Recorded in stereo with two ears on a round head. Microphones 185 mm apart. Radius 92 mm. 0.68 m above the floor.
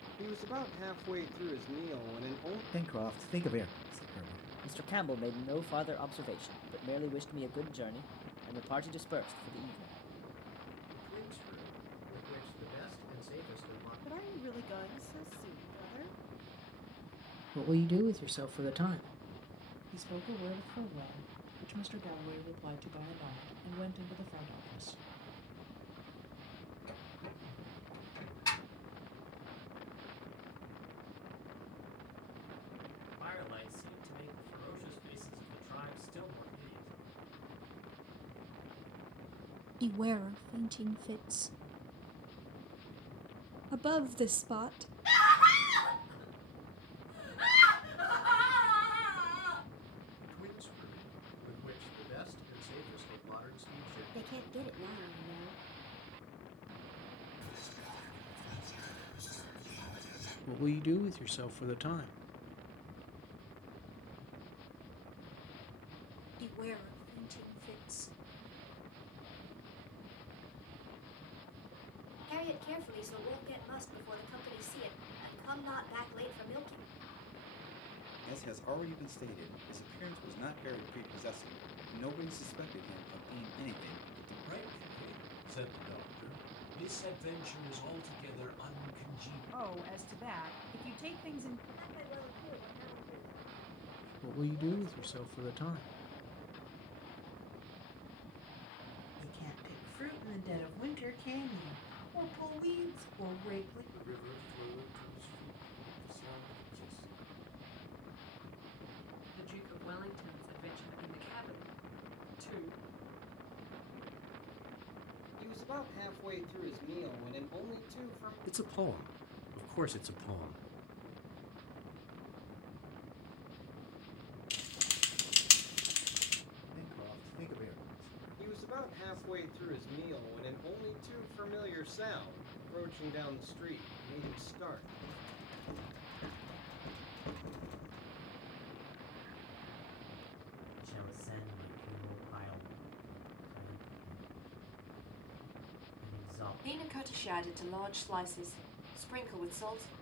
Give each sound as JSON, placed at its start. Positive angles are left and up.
{"t": 0.2, "sound": "a man speaking", "side_deg": -15, "distance_m": 1.1}
{"t": 2.7, "sound": "a man speaking", "side_deg": 10, "distance_m": 0.6}
{"t": 4.6, "sound": "a man speaking", "side_deg": 25, "distance_m": 0.5}
{"t": 10.9, "sound": "a man speaking", "side_deg": 70, "distance_m": 3.0}
{"t": 14.1, "sound": "a woman speaking", "side_deg": 30, "distance_m": 0.9}
{"t": 17.6, "sound": "a man speaking", "side_deg": -20, "distance_m": 0.7}
{"t": 19.9, "sound": "a woman speaking", "side_deg": -35, "distance_m": 1.4}
{"t": 26.9, "sound": "a squeak", "side_deg": 20, "distance_m": 3.0}
{"t": 33.2, "sound": "a man speaking", "side_deg": 65, "distance_m": 5.5}
{"t": 39.8, "sound": "a woman speaking", "side_deg": -20, "distance_m": 0.5}
{"t": 43.7, "sound": "a woman speaking", "side_deg": -25, "distance_m": 0.7}
{"t": 45.0, "sound": "a scream", "side_deg": 60, "distance_m": 3.5}
{"t": 50.2, "sound": "a man speaking", "side_deg": 60, "distance_m": 3.5}
{"t": 54.1, "sound": "a woman speaking", "side_deg": -25, "distance_m": 1.5}
{"t": 57.4, "sound": "whispering", "side_deg": 55, "distance_m": 4.5}
{"t": 60.5, "sound": "a man speaking", "side_deg": 35, "distance_m": 0.7}
{"t": 66.4, "sound": "a woman speaking", "side_deg": 45, "distance_m": 2.0}
{"t": 72.3, "sound": "a woman speaking", "side_deg": 80, "distance_m": 3.0}
{"t": 78.3, "sound": "a man speaking", "side_deg": 40, "distance_m": 1.3}
{"t": 84.5, "sound": "a man speaking", "side_deg": 45, "distance_m": 5.5}
{"t": 89.5, "sound": "a woman speaking", "side_deg": -10, "distance_m": 1.6}
{"t": 91.7, "sound": "a woman speaking", "side_deg": 30, "distance_m": 3.5}
{"t": 94.2, "sound": "a man speaking", "side_deg": 20, "distance_m": 0.6}
{"t": 99.2, "sound": "a woman speaking", "side_deg": 50, "distance_m": 4.0}
{"t": 103.9, "sound": "a man speaking", "side_deg": 60, "distance_m": 2.5}
{"t": 109.3, "sound": "a woman speaking", "side_deg": 75, "distance_m": 4.5}
{"t": 115.4, "sound": "a man speaking", "side_deg": 30, "distance_m": 2.0}
{"t": 118.5, "sound": "a man speaking", "side_deg": 65, "distance_m": 1.1}
{"t": 124.5, "sound": "typing on a keyboard", "side_deg": 65, "distance_m": 1.2}
{"t": 126.7, "sound": "a man speaking", "side_deg": 65, "distance_m": 1.7}
{"t": 128.4, "sound": "a man speaking", "side_deg": 70, "distance_m": 2.5}
{"t": 134.2, "sound": "a rattle", "side_deg": 55, "distance_m": 1.4}
{"t": 140.8, "sound": "a man speaking", "side_deg": 80, "distance_m": 3.0}
{"t": 146.6, "sound": "a woman speaking", "side_deg": 5, "distance_m": 1.9}